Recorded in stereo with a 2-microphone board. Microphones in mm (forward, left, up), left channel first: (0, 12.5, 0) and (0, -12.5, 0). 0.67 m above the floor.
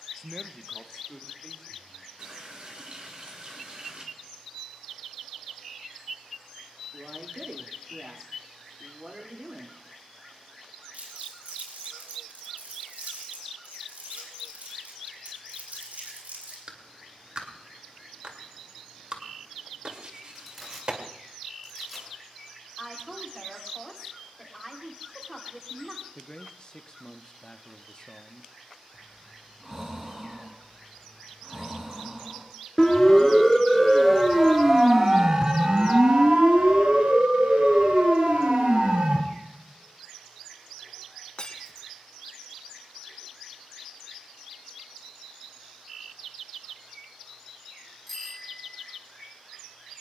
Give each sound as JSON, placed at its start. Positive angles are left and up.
{"t": 0.2, "sound": "a man speaking", "side_deg": 0, "distance_m": 0.6}
{"t": 2.2, "sound": "a running tap", "side_deg": -45, "distance_m": 4.5}
{"t": 6.9, "sound": "a man speaking", "side_deg": -25, "distance_m": 2.0}
{"t": 10.9, "sound": "crumpling", "side_deg": -85, "distance_m": 6.0}
{"t": 16.7, "sound": "a clap", "side_deg": -45, "distance_m": 2.0}
{"t": 20.3, "sound": "crushing", "side_deg": -5, "distance_m": 6.0}
{"t": 22.8, "sound": "a woman speaking", "side_deg": 0, "distance_m": 3.0}
{"t": 26.1, "sound": "a man speaking", "side_deg": 35, "distance_m": 0.8}
{"t": 28.9, "sound": "breathing", "side_deg": -20, "distance_m": 3.0}
{"t": 32.8, "sound": "a siren", "side_deg": 20, "distance_m": 3.0}
{"t": 41.4, "sound": "breaking glass", "side_deg": 40, "distance_m": 1.9}
{"t": 48.1, "sound": "a bicycle bell", "side_deg": 5, "distance_m": 4.5}